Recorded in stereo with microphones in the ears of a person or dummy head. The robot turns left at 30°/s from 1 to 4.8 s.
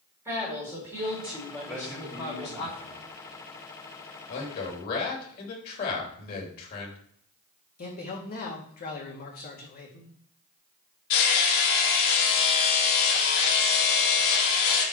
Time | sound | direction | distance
0.2 | a woman speaking | 170° right | 5 m
1.7 | a man speaking | 5° left | 2.5 m
4.3 | a man speaking | 65° left (ahead or behind) | 3 m
7.8 | a man speaking | 45° left (ahead or behind) | 2.0 m
11.1 | hammering | 80° left | 4.5 m